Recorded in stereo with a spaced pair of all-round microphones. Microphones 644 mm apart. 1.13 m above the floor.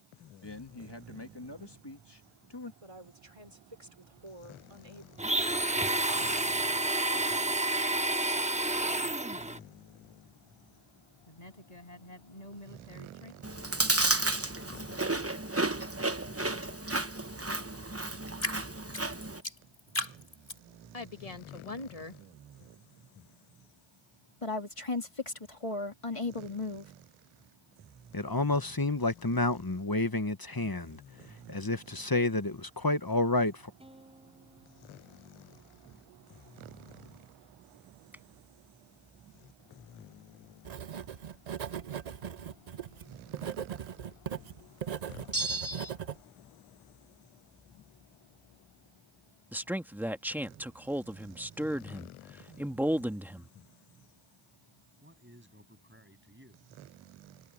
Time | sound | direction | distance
0.4 | a man speaking | 40° left (ahead or behind) | ?
2.8 | a woman speaking | 55° right (ahead or behind) | ?
5.2 | a blender | 10° right (ahead or behind) | ?
11.3 | a woman speaking | 85° left | ?
13.4 | chewing | 20° right (ahead or behind) | ?
18.4 | dripping | 65° left (ahead or behind) | ?
20.9 | a woman speaking | 65° left (ahead or behind) | ?
24.4 | a woman speaking | 55° left (ahead or behind) | ?
28.1 | a man speaking | 35° left (ahead or behind) | ?
33.8 | a guitar | 10° right (ahead or behind) | ?
38.1 | a finger snap | 5° right (ahead or behind) | ?
40.6 | writing | 85° right | ?
45.3 | a bell | 20° right (ahead or behind) | ?
49.5 | a man speaking | 5° right (ahead or behind) | ?
55.0 | a man speaking | 15° right (ahead or behind) | ?